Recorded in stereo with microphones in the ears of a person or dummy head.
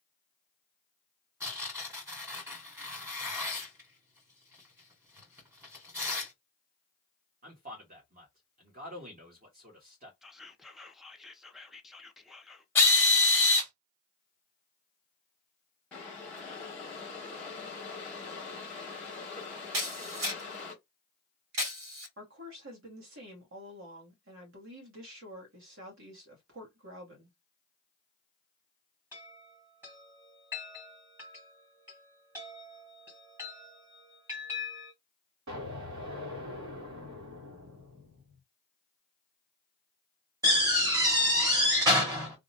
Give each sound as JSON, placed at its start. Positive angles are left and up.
{"t": 1.4, "sound": "tearing paper", "side_deg": -15, "distance_m": 1.4}
{"t": 7.4, "sound": "a man speaking", "side_deg": -45, "distance_m": 1.3}
{"t": 10.2, "sound": "whispering", "side_deg": 0, "distance_m": 0.6}
{"t": 12.8, "sound": "a drill", "side_deg": 10, "distance_m": 1.0}
{"t": 15.9, "sound": "boiling", "side_deg": 5, "distance_m": 0.9}
{"t": 19.7, "sound": "a camera shutter", "side_deg": -70, "distance_m": 1.4}
{"t": 22.2, "sound": "a woman speaking", "side_deg": -65, "distance_m": 1.1}
{"t": 29.1, "sound": "a chime", "side_deg": -15, "distance_m": 1.5}
{"t": 35.5, "sound": "an explosion", "side_deg": -65, "distance_m": 1.4}
{"t": 40.4, "sound": "a door slam", "side_deg": -20, "distance_m": 1.2}